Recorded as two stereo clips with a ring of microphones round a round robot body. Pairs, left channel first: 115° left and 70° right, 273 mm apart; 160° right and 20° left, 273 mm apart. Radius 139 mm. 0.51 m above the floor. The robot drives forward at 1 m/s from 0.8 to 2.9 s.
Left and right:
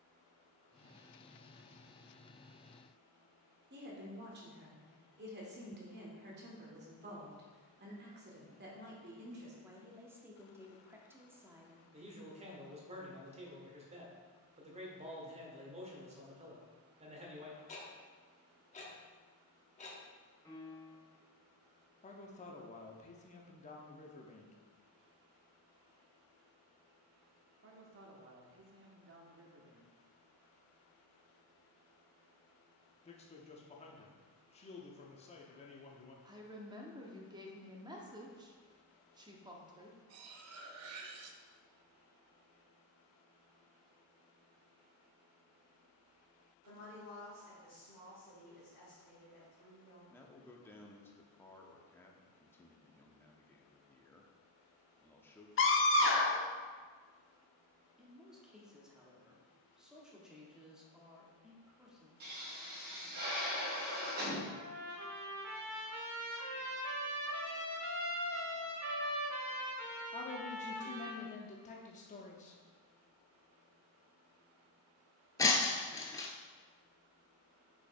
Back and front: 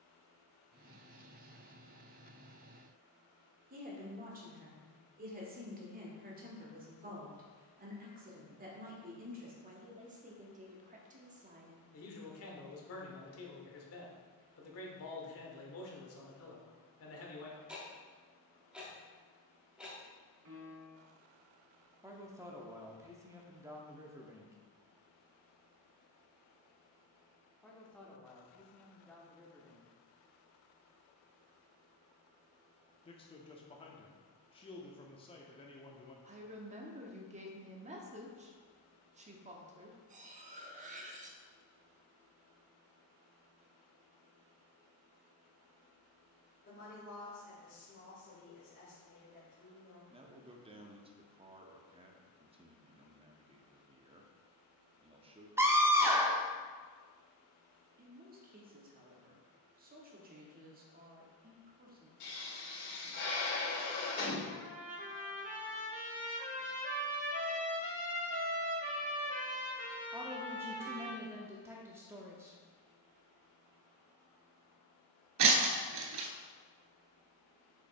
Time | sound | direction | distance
3.7 | a woman speaking | 25° right | 1.7 m
9.6 | a woman speaking | 5° left | 0.9 m
11.9 | a man speaking | 130° right | 1.5 m
17.7 | ticking | 105° left | 1.4 m
20.4 | a piano | 35° left | 1.4 m
22.0 | a man speaking | 90° left | 0.8 m
27.6 | a man speaking | 75° right | 1.1 m
33.0 | a man speaking | 155° left | 0.7 m
36.2 | a woman speaking | 10° right | 0.9 m
40.1 | cutlery clinking | 40° right | 0.6 m
46.6 | a woman speaking | 150° left | 2 m
50.1 | a man speaking | 45° left | 0.7 m
55.6 | a scream | 100° left | 0.9 m
58.0 | a man speaking | 20° left | 1.1 m
62.2 | a pop | 115° right | 2 m
64.5 | a trumpet | 40° right | 1.1 m
70.1 | a woman speaking | 90° left | 0.7 m
75.4 | breaking glass | 35° left | 0.7 m